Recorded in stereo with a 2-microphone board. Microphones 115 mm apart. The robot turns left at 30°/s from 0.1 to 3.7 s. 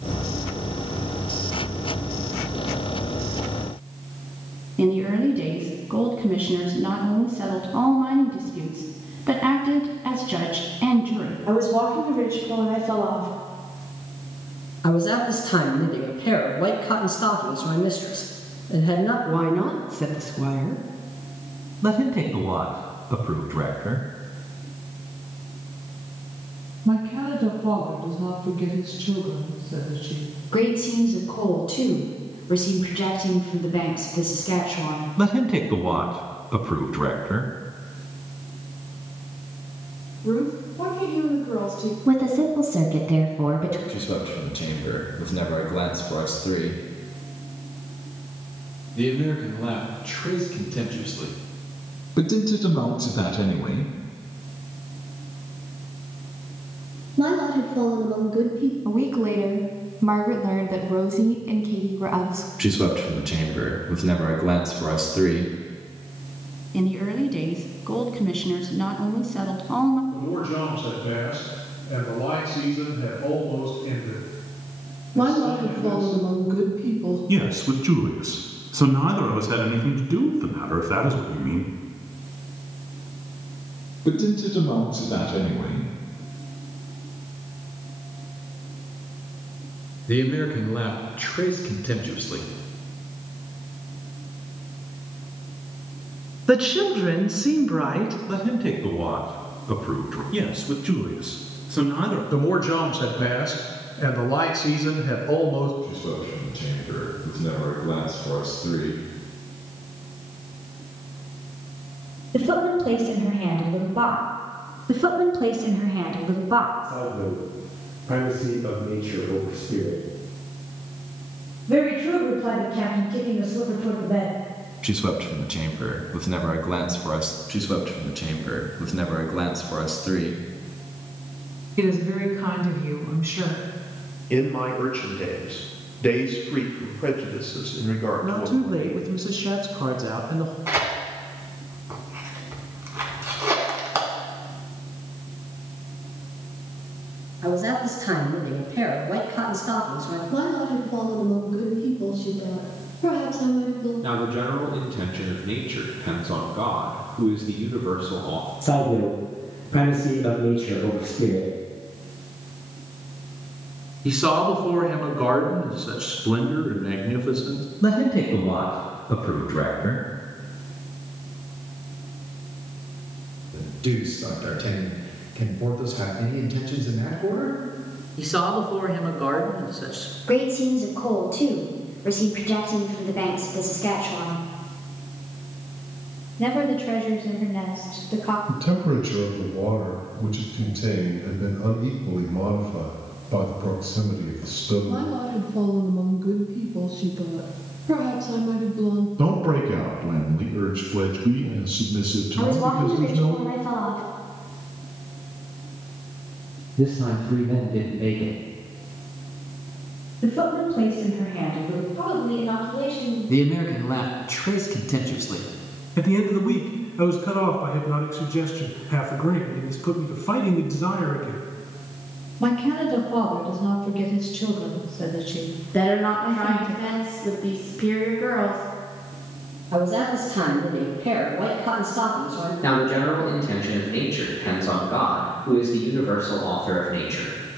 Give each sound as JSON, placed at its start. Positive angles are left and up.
{"t": 4.8, "sound": "a woman speaking", "side_deg": -15, "distance_m": 1.3}
{"t": 11.5, "sound": "a woman speaking", "side_deg": -25, "distance_m": 3.5}
{"t": 14.8, "sound": "a man speaking", "side_deg": 45, "distance_m": 1.6}
{"t": 19.3, "sound": "a woman speaking", "side_deg": -5, "distance_m": 1.2}
{"t": 21.8, "sound": "a man speaking", "side_deg": -25, "distance_m": 1.1}
{"t": 26.9, "sound": "a woman speaking", "side_deg": -35, "distance_m": 2.0}
{"t": 30.5, "sound": "a woman speaking", "side_deg": 50, "distance_m": 2.5}
{"t": 35.2, "sound": "a man speaking", "side_deg": -5, "distance_m": 1.1}
{"t": 40.2, "sound": "a woman speaking", "side_deg": 45, "distance_m": 4.0}
{"t": 42.1, "sound": "a woman speaking", "side_deg": -25, "distance_m": 1.2}
{"t": 43.9, "sound": "a man speaking", "side_deg": 60, "distance_m": 2.0}
{"t": 49.0, "sound": "a man speaking", "side_deg": 10, "distance_m": 5.5}
{"t": 52.2, "sound": "a man speaking", "side_deg": 40, "distance_m": 1.4}
{"t": 57.2, "sound": "a woman speaking", "side_deg": -50, "distance_m": 3.0}
{"t": 58.9, "sound": "a woman speaking", "side_deg": -25, "distance_m": 1.1}
{"t": 62.6, "sound": "a man speaking", "side_deg": -5, "distance_m": 1.7}
{"t": 66.7, "sound": "a woman speaking", "side_deg": 5, "distance_m": 1.1}
{"t": 70.1, "sound": "a man speaking", "side_deg": 65, "distance_m": 3.5}
{"t": 75.2, "sound": "a woman speaking", "side_deg": -25, "distance_m": 3.5}
{"t": 77.3, "sound": "a man speaking", "side_deg": -30, "distance_m": 1.3}
{"t": 84.0, "sound": "a man speaking", "side_deg": 45, "distance_m": 4.5}
{"t": 90.1, "sound": "a man speaking", "side_deg": 15, "distance_m": 1.8}
{"t": 96.5, "sound": "a woman speaking", "side_deg": -5, "distance_m": 1.4}
{"t": 98.3, "sound": "a man speaking", "side_deg": -5, "distance_m": 2.0}
{"t": 100.3, "sound": "a man speaking", "side_deg": -10, "distance_m": 2.0}
{"t": 102.3, "sound": "a man speaking", "side_deg": 35, "distance_m": 1.9}
{"t": 105.8, "sound": "a man speaking", "side_deg": 45, "distance_m": 3.0}
{"t": 112.3, "sound": "a woman speaking", "side_deg": -65, "distance_m": 3.0}
{"t": 114.9, "sound": "a woman speaking", "side_deg": -35, "distance_m": 1.6}
{"t": 116.8, "sound": "a man speaking", "side_deg": -25, "distance_m": 4.0}
{"t": 121.7, "sound": "a woman speaking", "side_deg": -10, "distance_m": 5.0}
{"t": 124.8, "sound": "a man speaking", "side_deg": -10, "distance_m": 1.1}
{"t": 127.5, "sound": "a man speaking", "side_deg": 0, "distance_m": 1.6}
{"t": 131.8, "sound": "a woman speaking", "side_deg": -25, "distance_m": 1.7}
{"t": 134.3, "sound": "a man speaking", "side_deg": 15, "distance_m": 3.0}
{"t": 138.2, "sound": "a woman speaking", "side_deg": -35, "distance_m": 1.4}
{"t": 140.7, "sound": "tearing paper", "side_deg": -25, "distance_m": 1.6}
{"t": 147.4, "sound": "a man speaking", "side_deg": -30, "distance_m": 2.5}
{"t": 150.3, "sound": "a woman speaking", "side_deg": 70, "distance_m": 4.5}
{"t": 154.0, "sound": "a man speaking", "side_deg": -50, "distance_m": 1.8}
{"t": 158.6, "sound": "a man speaking", "side_deg": 55, "distance_m": 3.0}
{"t": 164.1, "sound": "a man speaking", "side_deg": -5, "distance_m": 1.9}
{"t": 167.8, "sound": "a man speaking", "side_deg": 35, "distance_m": 1.9}
{"t": 173.5, "sound": "a man speaking", "side_deg": -60, "distance_m": 3.0}
{"t": 178.2, "sound": "a man speaking", "side_deg": -5, "distance_m": 1.8}
{"t": 180.3, "sound": "a woman speaking", "side_deg": 25, "distance_m": 3.5}
{"t": 186.4, "sound": "a woman speaking", "side_deg": 15, "distance_m": 3.0}
{"t": 188.5, "sound": "a man speaking", "side_deg": -55, "distance_m": 3.5}
{"t": 194.9, "sound": "a woman speaking", "side_deg": -35, "distance_m": 2.0}
{"t": 199.2, "sound": "a man speaking", "side_deg": -45, "distance_m": 2.0}
{"t": 202.4, "sound": "a woman speaking", "side_deg": 15, "distance_m": 1.6}
{"t": 206.8, "sound": "a man speaking", "side_deg": -25, "distance_m": 3.5}
{"t": 210.2, "sound": "a woman speaking", "side_deg": 20, "distance_m": 4.5}
{"t": 211.9, "sound": "a woman speaking", "side_deg": 75, "distance_m": 5.5}
{"t": 213.3, "sound": "a man speaking", "side_deg": 25, "distance_m": 1.4}
{"t": 216.0, "sound": "a man speaking", "side_deg": 25, "distance_m": 1.7}
{"t": 222.4, "sound": "a woman speaking", "side_deg": 5, "distance_m": 4.0}
{"t": 225.7, "sound": "a woman speaking", "side_deg": 15, "distance_m": 1.8}
{"t": 229.7, "sound": "a man speaking", "side_deg": -60, "distance_m": 2.5}
{"t": 232.6, "sound": "a man speaking", "side_deg": 25, "distance_m": 5.0}